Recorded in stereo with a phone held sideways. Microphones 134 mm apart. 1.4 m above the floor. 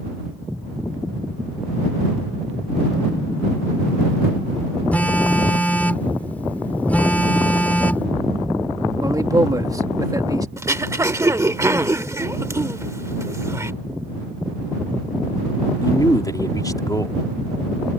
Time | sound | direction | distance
4.9 | a phone buzzing | 10° left (ahead or behind) | ?
9.0 | a man speaking | 25° right (ahead or behind) | ?
10.6 | throat clearing | 25° right (ahead or behind) | ?
15.8 | a man speaking | 25° left (ahead or behind) | ?